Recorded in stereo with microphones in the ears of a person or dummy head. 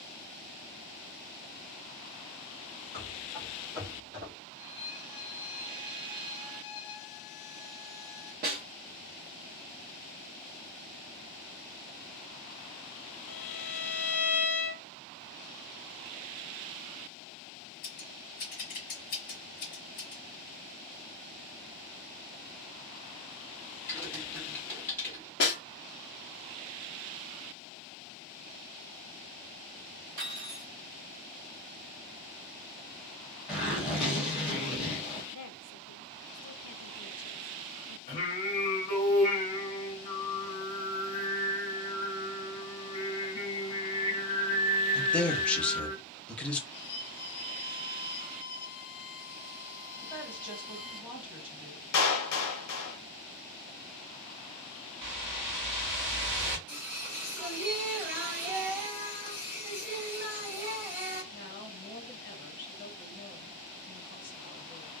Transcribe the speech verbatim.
There, she said. Look at his... That is just what you want her to do. So here I am, it's in my hand. Now, more than ever, she's opened more in the hospital door.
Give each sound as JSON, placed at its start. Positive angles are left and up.
{"t": 2.9, "sound": "running footsteps", "side_deg": -5, "distance_m": 1.7}
{"t": 4.5, "sound": "a violin", "side_deg": 60, "distance_m": 0.7}
{"t": 8.4, "sound": "a snare drum", "side_deg": -40, "distance_m": 0.7}
{"t": 13.3, "sound": "a violin", "side_deg": 85, "distance_m": 0.9}
{"t": 17.8, "sound": "scissors", "side_deg": 40, "distance_m": 1.3}
{"t": 23.9, "sound": "typing on a keyboard", "side_deg": 10, "distance_m": 1.5}
{"t": 25.4, "sound": "a snare drum", "side_deg": 50, "distance_m": 0.8}
{"t": 30.2, "sound": "cutlery clinking", "side_deg": -45, "distance_m": 0.9}
{"t": 33.5, "sound": "a zipper", "side_deg": 0, "distance_m": 1.2}
{"t": 35.3, "sound": "a woman speaking", "side_deg": 80, "distance_m": 0.6}
{"t": 38.1, "sound": "singing", "side_deg": 20, "distance_m": 1.4}
{"t": 45.0, "sound": "a man speaking", "side_deg": 5, "distance_m": 0.8}
{"t": 46.7, "sound": "a violin", "side_deg": 75, "distance_m": 0.7}
{"t": 50.0, "sound": "a woman speaking", "side_deg": -5, "distance_m": 1.3}
{"t": 51.9, "sound": "a clap", "side_deg": 80, "distance_m": 0.7}
{"t": 55.0, "sound": "a whoosh", "side_deg": -45, "distance_m": 1.1}
{"t": 56.7, "sound": "singing", "side_deg": 5, "distance_m": 1.4}
{"t": 61.3, "sound": "a woman speaking", "side_deg": 25, "distance_m": 1.2}